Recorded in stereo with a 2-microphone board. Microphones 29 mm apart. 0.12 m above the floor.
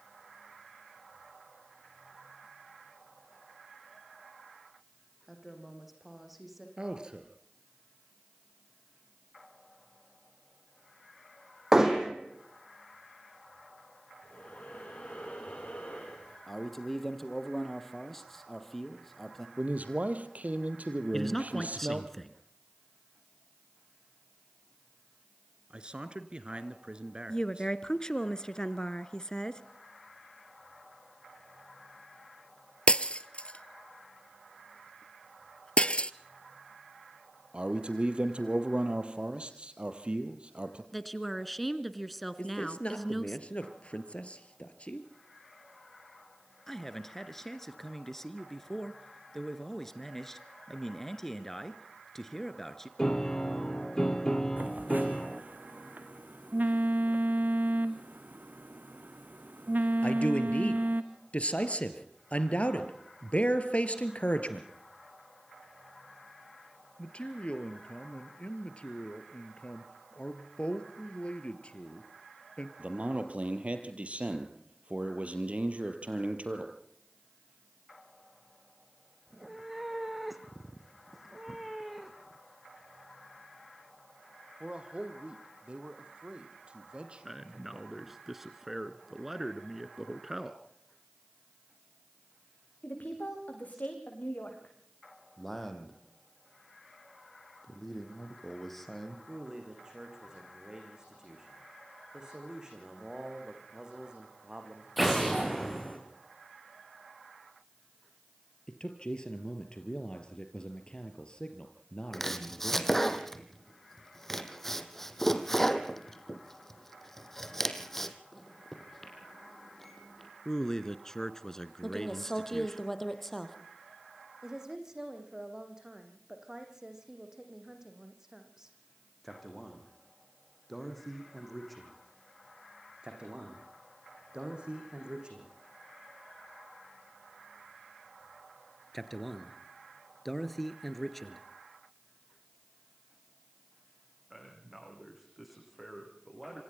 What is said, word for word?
After a moment's pause, he said, Alta. Are we to leave them to overrun our forests, our fields, our plants? When his wife came into the room, it is not quite the same thing. I sauntered behind the prison barracks. You were very punctual, Mister Dunbar, he said. Are we to leave them to overrun our forests, our fields, our plants? That you are ashamed of yourself is now is not is the no mansion of Princess Hitachi? I haven't had a chance of coming to see you before, though we've always managed, I mean Auntie and I, to hear about you. I do indeed. Decisive, undoubted, bare-faced encouragement. Material income and immaterial income are both related to... And the monoplane had to descend, for it was in danger of turning turtle. For a whole week, they were afraid to venture. And now there's this affair of the letter to me at the hotel. To the people of the state of New York. Land. The leading article was saying, truly the church was a great institution. The solution of all the puzzles and problems. It took Jason a moment to realize that it was a mechanical signal, not a vibration. Truly the church was a great Looking as institution. Salty as the weather itself. It has been snowing for a long time, but Clyde says he will take me hunting when it stops. Chapter one. Dorothy and Richard. Chapter one. Dorothy and Richard. Chapter one. Dorothy and Richard. And now there's this affair of the letter.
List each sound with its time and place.
5.3 s a woman speaking: 5° right (ahead or behind), 6.5 m
6.8 s a man speaking: 30° right (ahead or behind), 2.5 m
11.7 s hammering: 20° right (ahead or behind), 4 m
14.2 s breathing: 50° left (ahead or behind), 7.5 m
16.5 s a man speaking: 5° left (ahead or behind), 3 m
19.6 s a man speaking: 60° right (ahead or behind), 2.5 m
21.1 s a man speaking: 10° left (ahead or behind), 1.5 m
25.7 s a man speaking: 35° right (ahead or behind), 1.7 m
27.3 s a woman speaking: 25° left (ahead or behind), 1.2 m
32.9 s breaking glass: 45° left (ahead or behind), 0.6 m
37.5 s a man speaking: 35° right (ahead or behind), 3 m
40.9 s a woman speaking: 5° left (ahead or behind), 1.4 m
42.4 s a man speaking: 45° left (ahead or behind), 2.5 m
46.7 s a man speaking: 10° left (ahead or behind), 1.8 m
53.0 s a piano: 25° left (ahead or behind), 0.8 m
54.6 s a phone buzzing: 80° right, 1.6 m
60.0 s a man speaking: 50° left (ahead or behind), 2.5 m
67.0 s a man speaking: 45° left (ahead or behind), 2.5 m
72.8 s a man speaking: 50° right (ahead or behind), 3.5 m
79.3 s a cat meowing: 5° right (ahead or behind), 1.9 m
84.6 s a man speaking: 40° right (ahead or behind), 3 m
87.2 s a man speaking: 10° right (ahead or behind), 1.4 m
92.8 s a woman speaking: 60° left (ahead or behind), 8.5 m
95.4 s a man speaking: 5° left (ahead or behind), 4.5 m
99.3 s a man speaking: 25° right (ahead or behind), 6.5 m
105.0 s an explosion: centre (ahead or behind), 5.5 m
108.7 s a man speaking: 30° left (ahead or behind), 2.5 m
112.1 s chopping: 10° left (ahead or behind), 1.7 m
118.3 s a microwave: 10° left (ahead or behind), 3 m
120.5 s a man speaking: 20° left (ahead or behind), 1.3 m
121.8 s a woman speaking: 10° left (ahead or behind), 3.5 m
124.4 s a woman speaking: 20° right (ahead or behind), 5 m
129.2 s a man speaking: centre (ahead or behind), 5.5 m
133.0 s a man speaking: 35° right (ahead or behind), 6.5 m
138.9 s a man speaking: 10° left (ahead or behind), 2 m
144.3 s a man speaking: 5° right (ahead or behind), 9 m